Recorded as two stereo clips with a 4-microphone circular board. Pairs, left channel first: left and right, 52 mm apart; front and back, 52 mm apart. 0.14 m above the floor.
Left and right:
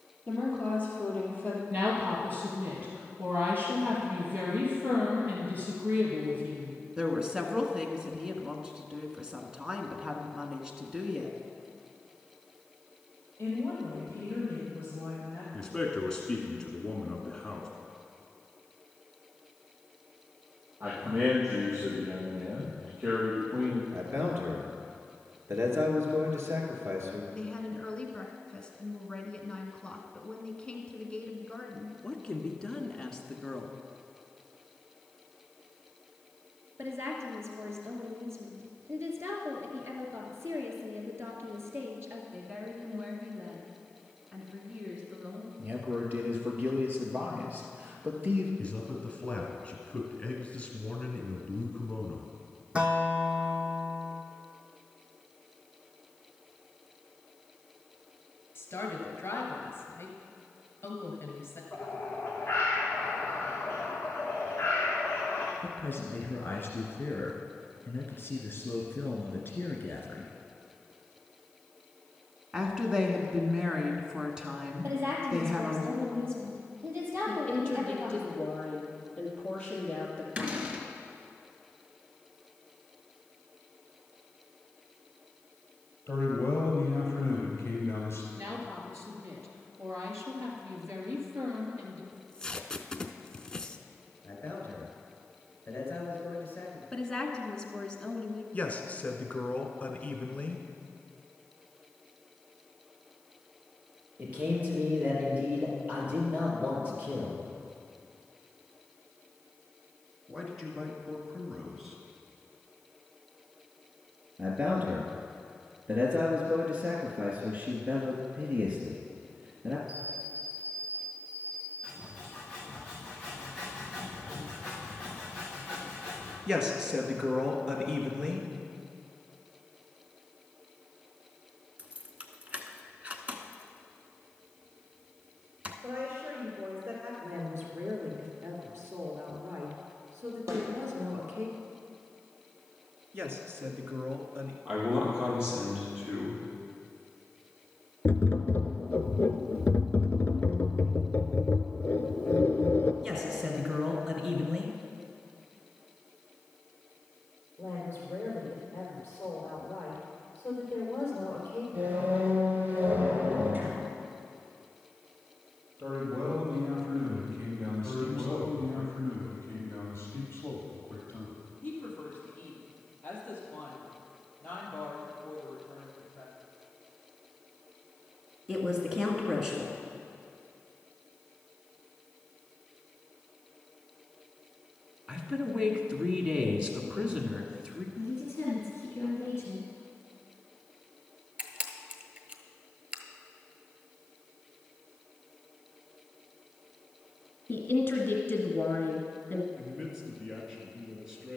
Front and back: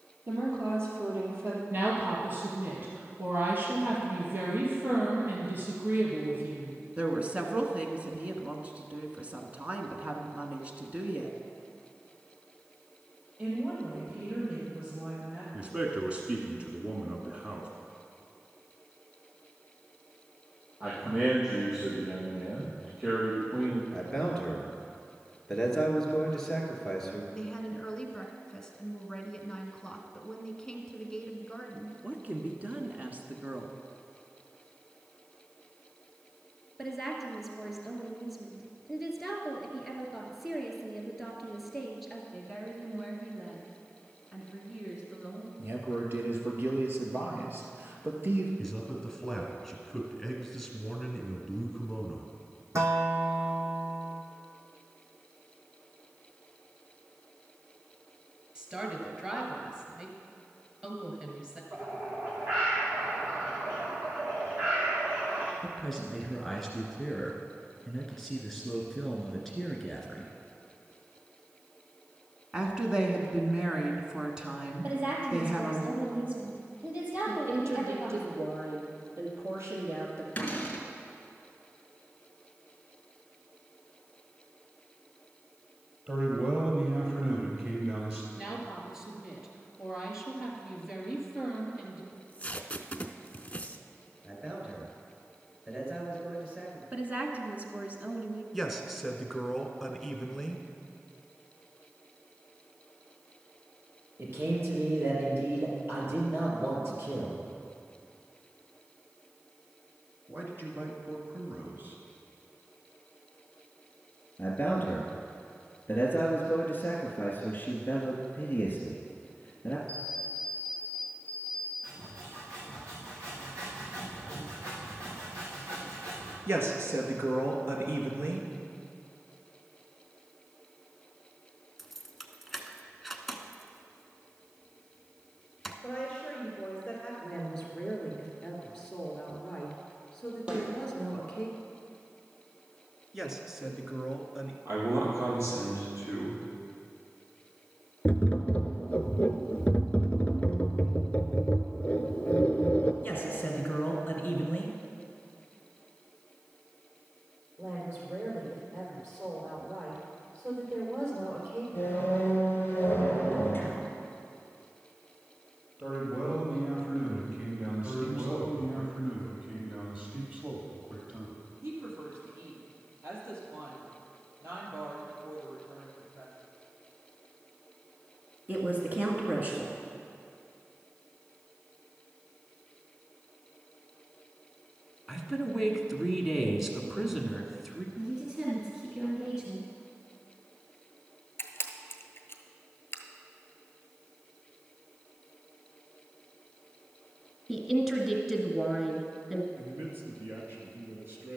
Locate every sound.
0.3 s a woman speaking: 150° left, 3 m
1.7 s a woman speaking: 140° right, 2.5 m
7.0 s a woman speaking: 155° right, 1.1 m
13.4 s a woman speaking: 130° left, 3.5 m
15.5 s a man speaking: 150° left, 1.1 m
20.8 s a man speaking: 135° right, 3.5 m
23.9 s a man speaking: 80° right, 1.8 m
27.3 s a woman speaking: 55° left, 1.1 m
32.0 s a woman speaking: 155° left, 1.2 m
36.8 s a woman speaking: 90° right, 1.9 m
42.3 s a woman speaking: 135° right, 1.5 m
45.6 s a man speaking: 140° right, 2 m
48.6 s a man speaking: 85° left, 1.7 m
52.8 s a guitar: 160° right, 1.3 m
58.5 s a woman speaking: 115° left, 2 m
61.7 s a bird: 145° left, 3 m
65.6 s a man speaking: 90° left, 1.9 m
72.5 s a woman speaking: 140° right, 1.2 m
74.8 s a woman speaking: 130° right, 4 m
77.3 s a woman speaking: 155° left, 3 m
80.4 s a cupboard door: 45° right, 1.9 m
86.1 s a man speaking: 125° left, 3 m
88.4 s a woman speaking: 105° right, 2.5 m
92.1 s tape being pulled: 25° left, 0.6 m
94.2 s a man speaking: 125° left, 2.5 m
96.9 s a woman speaking: 150° left, 1.2 m
98.5 s a man speaking: 90° left, 1.1 m
104.2 s a man speaking: 150° right, 3.5 m
110.3 s a man speaking: 175° right, 2 m
114.4 s a man speaking: 35° right, 2 m
119.9 s an alarm clock: 105° right, 2 m
121.8 s sawing: 170° left, 5 m
126.5 s a man speaking: 165° right, 1.8 m
131.8 s keys jangling: 85° right, 0.8 m
135.8 s a woman speaking: 70° right, 2.0 m
137.2 s a woman speaking: 75° right, 2 m
140.5 s a snare drum: 115° right, 3 m
143.1 s a man speaking: 100° right, 1.4 m
144.7 s a man speaking: 165° right, 4.5 m
148.1 s tapping: 55° left, 0.5 m
153.0 s a man speaking: 45° right, 1.6 m
157.6 s a woman speaking: 140° left, 4 m
161.7 s a squeak: 45° right, 2 m
165.8 s a man speaking: 115° right, 3.5 m
167.8 s a man speaking: 125° left, 4 m
171.6 s a woman speaking: 145° left, 3 m
178.5 s a woman speaking: 160° right, 1.8 m
185.1 s a man speaking: 105° right, 1.3 m
187.9 s a woman speaking: 105° left, 2.5 m
191.4 s a camera shutter: 35° right, 0.9 m
197.5 s a woman speaking: 95° left, 1.8 m
199.6 s a man speaking: 165° right, 2 m